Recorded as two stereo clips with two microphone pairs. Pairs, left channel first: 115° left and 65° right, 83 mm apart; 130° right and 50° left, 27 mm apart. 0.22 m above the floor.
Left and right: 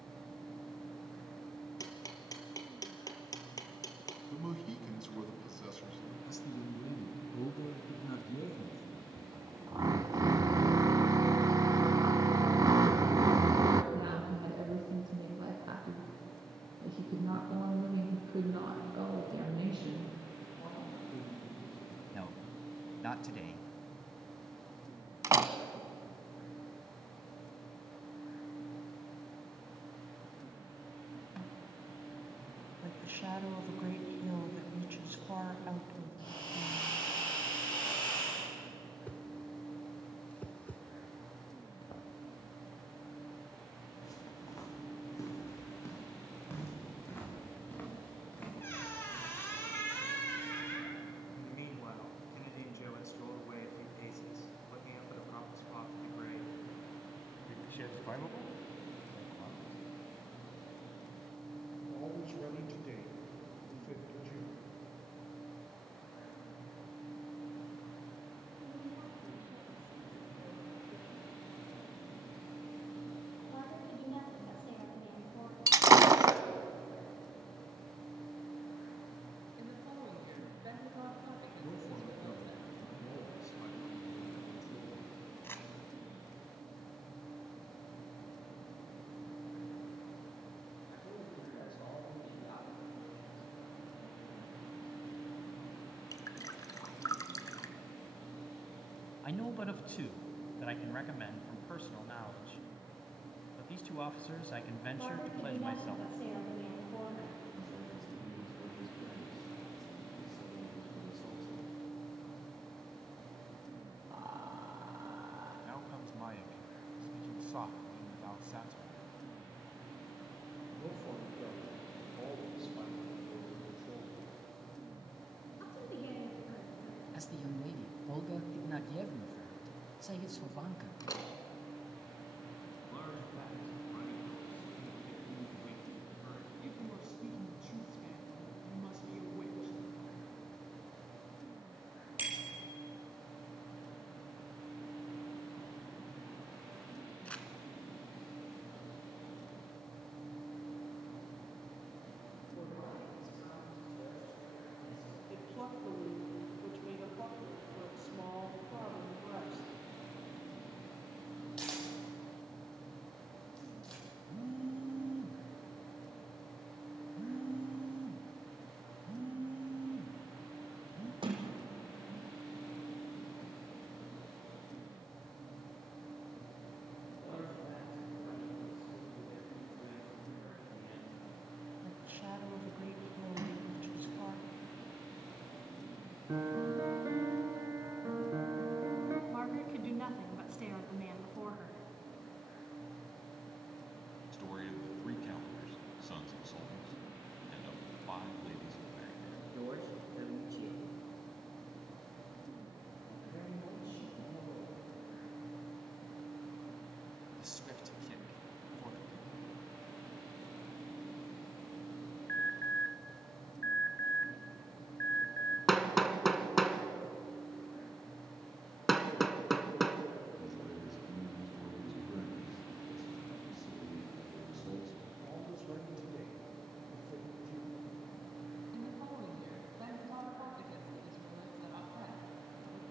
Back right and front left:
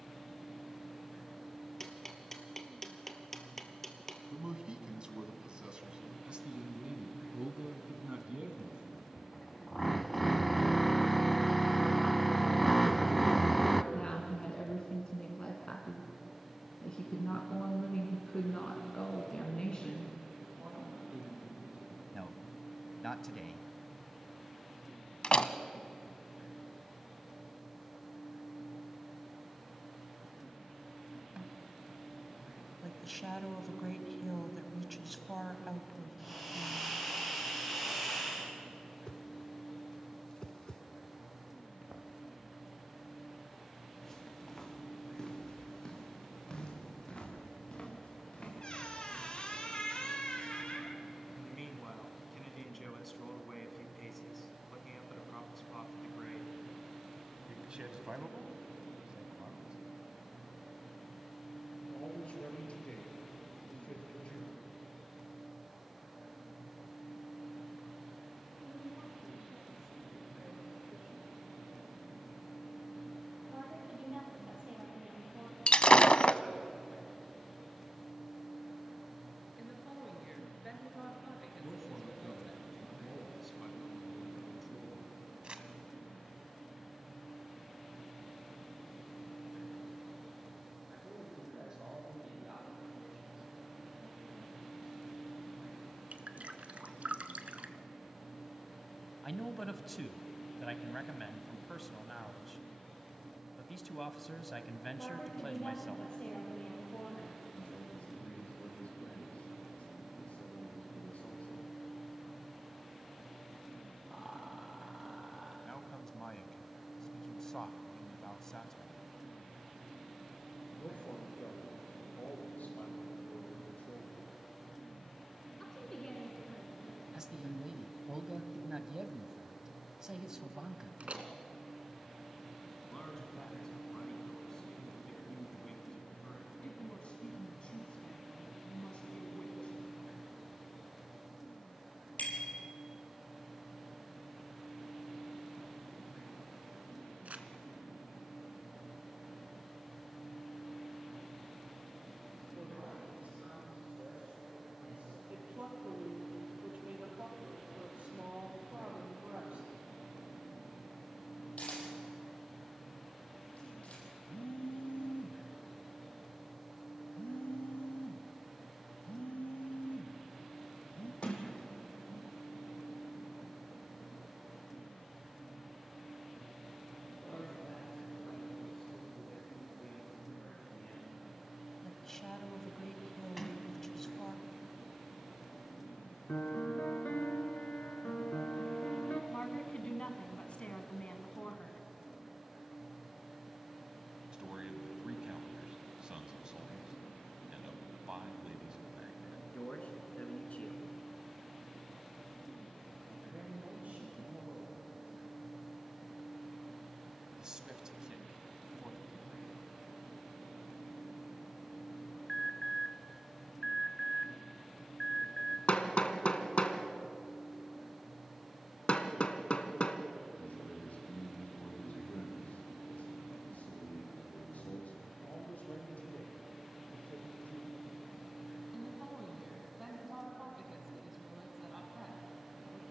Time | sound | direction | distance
1.8 | ticking | 155° left | 1.9 m
4.3 | a man speaking | 15° left | 1.7 m
6.2 | a man speaking | 85° left | 1.5 m
9.2 | a drill | 45° right | 0.9 m
13.9 | a woman speaking | 75° right | 2 m
20.6 | a woman speaking | 80° left | 9 m
22.1 | a man speaking | straight behind | 1.0 m
25.2 | a door slam | 105° right | 0.9 m
31.4 | a snare drum | 25° left | 1.3 m
32.8 | a woman speaking | 50° right | 1.3 m
36.2 | a hiss | 135° left | 8 m
39.1 | a whoosh | straight behind | 1.2 m
41.8 | footsteps | 135° left | 3.5 m
48.6 | a squeak | 175° left | 4.5 m
51.3 | a man speaking | 150° left | 2 m
57.5 | a man speaking | 70° left | 1.2 m
61.9 | a man speaking | 170° right | 4.5 m
68.6 | a woman speaking | straight ahead | 4.5 m
73.5 | a woman speaking | 100° left | 6.5 m
75.7 | breaking glass | 100° right | 0.6 m
79.6 | a woman speaking | 40° right | 3.5 m
81.6 | a man speaking | 145° left | 1.9 m
85.4 | crumpling | 70° left | 1.5 m
90.9 | a man speaking | 120° left | 7.5 m
96.1 | dripping | 70° left | 1.1 m
99.2 | a man speaking | 155° left | 1.0 m
105.0 | a woman speaking | straight behind | 7 m
107.5 | a man speaking | 160° right | 7.5 m
114.1 | a rattle | 20° right | 4.5 m
115.7 | a man speaking | 120° right | 1.0 m
120.8 | a man speaking | 150° right | 6 m
125.6 | a woman speaking | 170° left | 2 m
127.1 | a man speaking | 30° left | 1.0 m
131.0 | a door slam | 80° left | 1.9 m
132.9 | a man speaking | 175° left | 2 m
136.6 | a woman speaking | 145° right | 1.9 m
142.2 | a bicycle bell | 135° right | 4.5 m
147.2 | crumpling | 40° left | 1.3 m
152.6 | a man speaking | 75° left | 8.5 m
155.3 | a woman speaking | 20° left | 5 m
161.6 | a camera shutter | 165° right | 6 m
164.3 | a phone buzzing | 140° right | 1.5 m
171.2 | a sliding door | 80° right | 3 m
177.2 | a man speaking | 155° left | 4.5 m
181.8 | a woman speaking | 85° right | 1.6 m
183.4 | a sliding door | 50° right | 1.8 m
186.3 | a piano | 120° right | 1.9 m
189.3 | a woman speaking | 145° right | 2 m
194.3 | a man speaking | 30° left | 1.7 m
199.5 | a man speaking | 105° right | 3.5 m
203.1 | a man speaking | 75° left | 5.5 m
207.4 | a man speaking | 15° left | 1.3 m
212.3 | an alarm | 145° left | 1.4 m
215.7 | hammering | 160° right | 1.4 m
220.3 | a man speaking | 155° right | 7.5 m
225.2 | a man speaking | 145° right | 8.5 m
228.7 | a woman speaking | 35° right | 6.5 m